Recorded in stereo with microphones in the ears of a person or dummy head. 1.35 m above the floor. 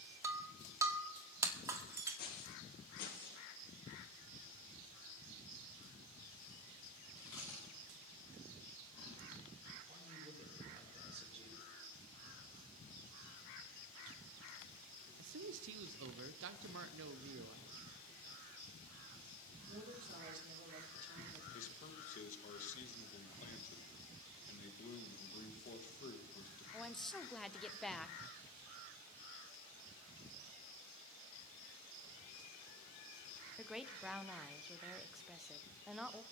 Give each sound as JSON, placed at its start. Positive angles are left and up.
{"t": 0.2, "sound": "breaking glass", "side_deg": -15, "distance_m": 1.8}
{"t": 2.2, "sound": "footsteps", "side_deg": 45, "distance_m": 4.5}
{"t": 7.0, "sound": "chewing", "side_deg": 20, "distance_m": 9.5}
{"t": 9.9, "sound": "a man speaking", "side_deg": -35, "distance_m": 8.0}
{"t": 15.2, "sound": "a man speaking", "side_deg": -65, "distance_m": 0.6}
{"t": 19.7, "sound": "a woman speaking", "side_deg": -50, "distance_m": 5.5}
{"t": 21.5, "sound": "a man speaking", "side_deg": 50, "distance_m": 1.8}
{"t": 26.7, "sound": "a woman speaking", "side_deg": 5, "distance_m": 0.8}
{"t": 33.6, "sound": "a woman speaking", "side_deg": -5, "distance_m": 0.5}